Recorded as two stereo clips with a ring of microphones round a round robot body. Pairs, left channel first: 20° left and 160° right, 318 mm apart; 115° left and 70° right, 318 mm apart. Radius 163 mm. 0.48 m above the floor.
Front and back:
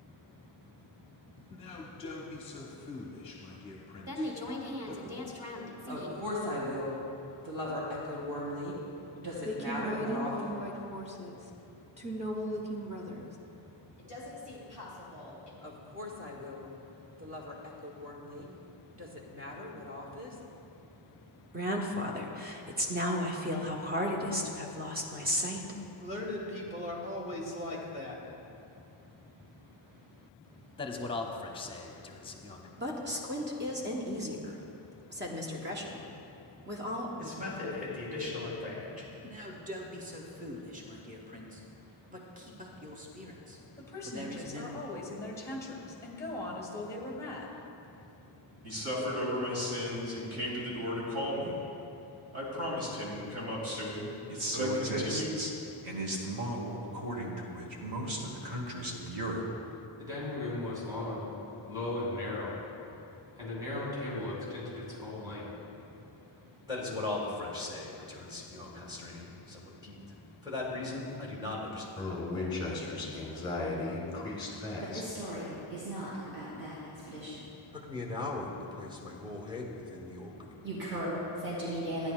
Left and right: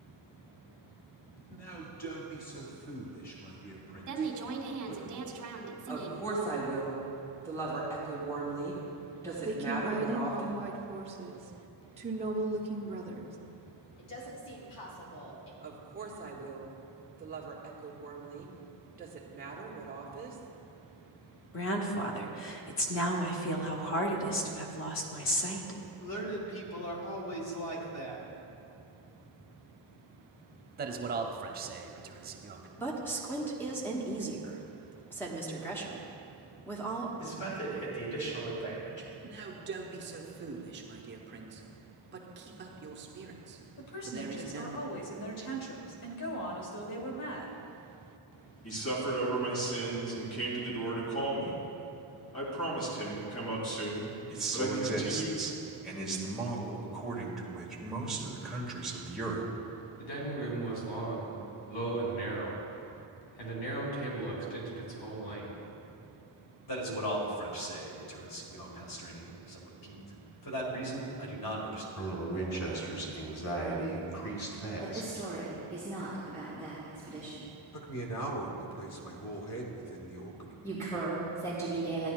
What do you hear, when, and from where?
1.4 s a man speaking: 80° left, 1.2 m
4.1 s a woman speaking: 80° right, 1.9 m
5.9 s a woman speaking: 165° right, 3 m
9.4 s a woman speaking: 115° right, 1.1 m
14.0 s a woman speaking: 135° left, 3.5 m
15.6 s a woman speaking: 125° right, 1.6 m
21.5 s a woman speaking: 150° left, 1.2 m
26.0 s a man speaking: 135° left, 1.9 m
30.8 s a man speaking: 40° right, 0.9 m
32.8 s a woman speaking: 170° right, 1.3 m
37.2 s a man speaking: 140° left, 4 m
39.1 s a man speaking: 105° right, 1.3 m
43.8 s a woman speaking: 105° left, 2.0 m
48.6 s a man speaking: 160° left, 3 m
54.3 s a man speaking: 155° right, 1.8 m
60.0 s a man speaking: 125° left, 3 m
66.7 s a man speaking: 125° left, 2.5 m
72.0 s a man speaking: 100° left, 3 m
74.8 s a woman speaking: 165° right, 2.5 m
77.7 s a man speaking: 130° left, 1.4 m
80.6 s a woman speaking: 165° right, 3 m